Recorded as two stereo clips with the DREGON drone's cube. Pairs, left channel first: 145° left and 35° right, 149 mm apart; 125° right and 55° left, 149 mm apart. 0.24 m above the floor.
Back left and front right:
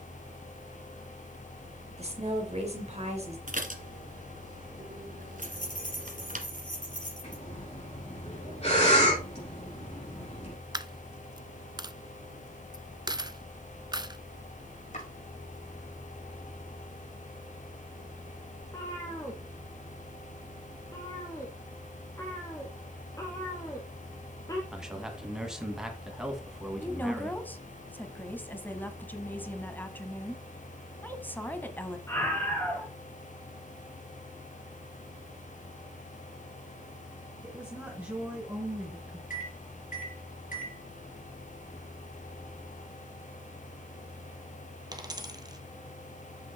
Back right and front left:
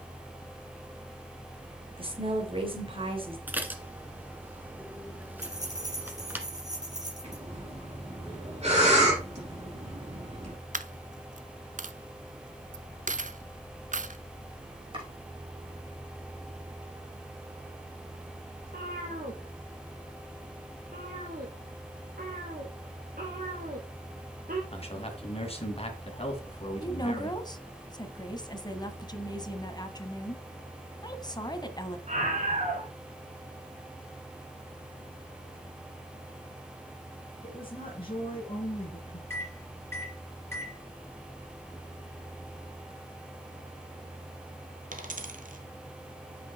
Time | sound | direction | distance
2.0 | a woman speaking | 5° left | 3.5 m
3.5 | dishes clattering | 20° right | 1.3 m
5.4 | keys jangling | 120° left | 3.5 m
7.2 | breathing | 100° left | 4.5 m
10.7 | a dropped coin | 25° left | 0.5 m
14.9 | chopping | 110° left | 5.5 m
18.6 | a cat meowing | 75° left | 2 m
24.7 | a man speaking | 120° right | 2.0 m
26.8 | a woman speaking | 150° right | 1.1 m
32.1 | a scream | 75° left | 2.5 m
37.4 | a woman speaking | 105° right | 1.7 m
39.3 | a microwave | 165° left | 3.5 m
44.9 | a dropped coin | 30° left | 1.4 m